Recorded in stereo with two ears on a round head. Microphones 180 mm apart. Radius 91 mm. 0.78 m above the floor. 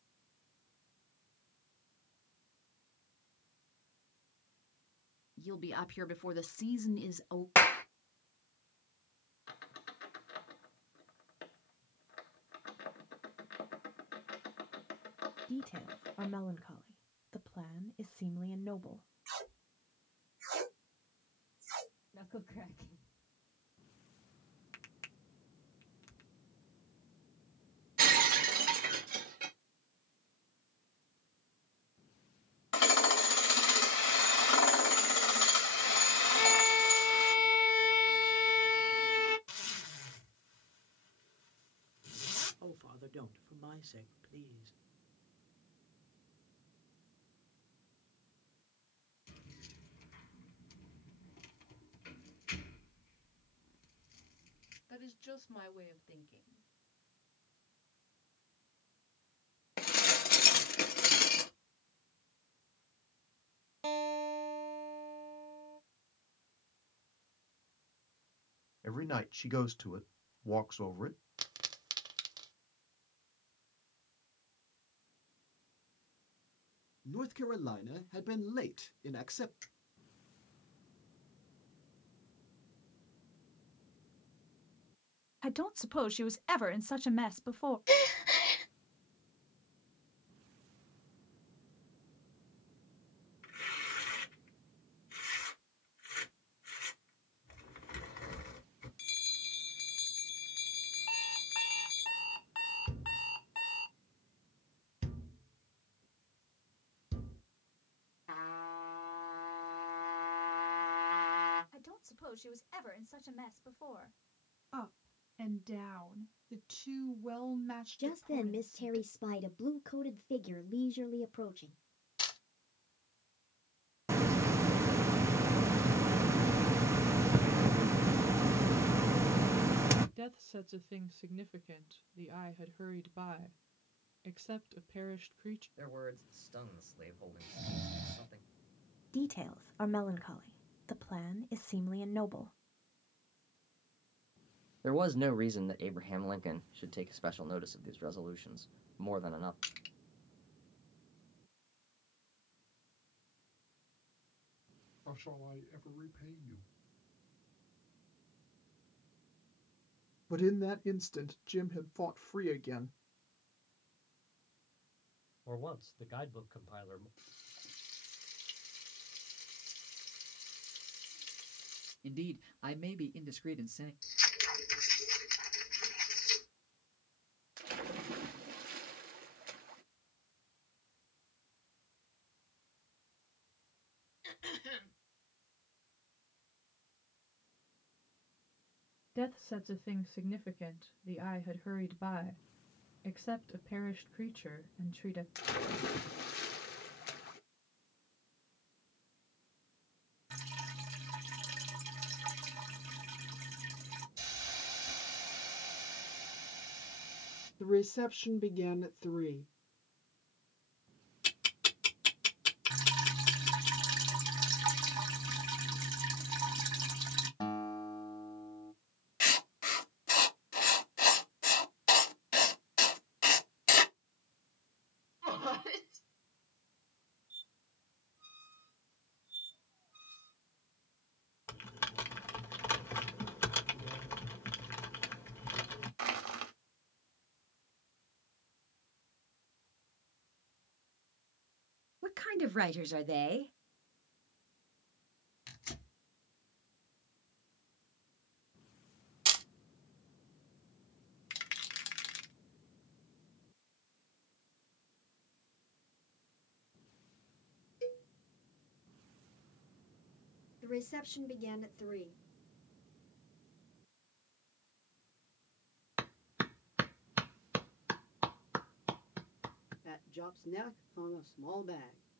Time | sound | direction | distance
5.4 | a woman speaking | 55° left (ahead or behind) | 0.7 m
7.5 | a clap | 10° left (ahead or behind) | 0.9 m
9.5 | a squeak | 50° left (ahead or behind) | 0.6 m
15.5 | a woman speaking | 5° left (ahead or behind) | 0.5 m
19.3 | tape being pulled | 55° right (ahead or behind) | 0.8 m
22.1 | a crack | 15° left (ahead or behind) | 0.9 m
28.0 | breaking glass | 45° right (ahead or behind) | 0.7 m
32.7 | hammering | 65° left (ahead or behind) | 1.6 m
36.4 | a violin | 45° left (ahead or behind) | 0.7 m
39.5 | a zipper | 65° left (ahead or behind) | 1.5 m
42.6 | a man speaking | 65° right (ahead or behind) | 0.9 m
49.3 | keys jangling | 45° left (ahead or behind) | 0.9 m
54.9 | a woman speaking | 55° left (ahead or behind) | 1.6 m
59.8 | dishes clattering | 50° left (ahead or behind) | 0.7 m
63.8 | a guitar | 30° right (ahead or behind) | 0.5 m
68.8 | a man speaking | 20° left (ahead or behind) | 1.0 m
71.4 | a pop | 20° right (ahead or behind) | 0.6 m
77.0 | a man speaking | 60° left (ahead or behind) | 0.7 m
79.6 | a finger snap | 40° left (ahead or behind) | 1.2 m
85.4 | a woman speaking | 5° left (ahead or behind) | 0.5 m
87.9 | a gasp | 50° left (ahead or behind) | 1.2 m
93.4 | tearing paper | 50° left (ahead or behind) | 1.8 m
99.0 | a bell | 55° left (ahead or behind) | 0.6 m
101.1 | an alarm clock | 70° left (ahead or behind) | 0.8 m
102.9 | a thud | 30° right (ahead or behind) | 0.8 m
108.3 | a trumpet | 50° left (ahead or behind) | 2 m
111.7 | a woman speaking | 15° left (ahead or behind) | 1.5 m
114.7 | a woman speaking | 5° right (ahead or behind) | 1.0 m
118.0 | a woman speaking | 40° left (ahead or behind) | 0.6 m
122.2 | a camera shutter | 25° left (ahead or behind) | 0.6 m
124.1 | a hiss | 15° right (ahead or behind) | 0.6 m
130.2 | a woman speaking | 30° right (ahead or behind) | 0.6 m
135.8 | a man speaking | 45° right (ahead or behind) | 1.2 m
137.4 | snoring | 40° right (ahead or behind) | 1.3 m
139.1 | a woman speaking | 10° left (ahead or behind) | 0.6 m
144.8 | a man speaking | 25° right (ahead or behind) | 0.6 m
149.6 | crushing | 60° left (ahead or behind) | 1.7 m
155.1 | a man speaking | 50° left (ahead or behind) | 2.0 m
160.3 | a woman speaking | 15° left (ahead or behind) | 0.6 m
165.5 | a man speaking | 20° left (ahead or behind) | 0.8 m
167.2 | frying | 45° left (ahead or behind) | 1.8 m
172.0 | a man speaking | 45° right (ahead or behind) | 0.6 m
174.0 | scissors | 45° left (ahead or behind) | 1.2 m
177.6 | a splash | 45° right (ahead or behind) | 0.7 m
184.2 | throat clearing | 50° left (ahead or behind) | 2.0 m
189.2 | a woman speaking | 5° left (ahead or behind) | 0.8 m
195.3 | a splash | 50° left (ahead or behind) | 0.6 m
200.3 | dripping | 35° right (ahead or behind) | 1.3 m
204.2 | a hiss | 20° right (ahead or behind) | 1.6 m
207.6 | a woman speaking | 30° left (ahead or behind) | 0.6 m
211.2 | ticking | 85° left | 1.2 m
212.7 | dripping | 25° right (ahead or behind) | 1.7 m
217.4 | a guitar | 20° left (ahead or behind) | 0.7 m
219.2 | writing | 40° left (ahead or behind) | 0.7 m
225.2 | laughter | 20° right (ahead or behind) | 1.7 m
227.3 | a squeak | 10° right (ahead or behind) | 0.6 m
231.5 | typing on a keyboard | 10° left (ahead or behind) | 0.9 m
236.0 | crushing | 80° right | 1.0 m
242.0 | a woman speaking | 60° right (ahead or behind) | 0.7 m
245.5 | tearing paper | 50° left (ahead or behind) | 2 m
249.2 | a camera shutter | 25° right (ahead or behind) | 0.6 m
251.3 | a rattle | 60° left (ahead or behind) | 0.9 m
257.8 | a cowbell | 45° left (ahead or behind) | 0.8 m
260.6 | a woman speaking | 45° left (ahead or behind) | 1.7 m
266.0 | a clap | 10° right (ahead or behind) | 0.5 m
269.8 | a man speaking | 45° left (ahead or behind) | 1.5 m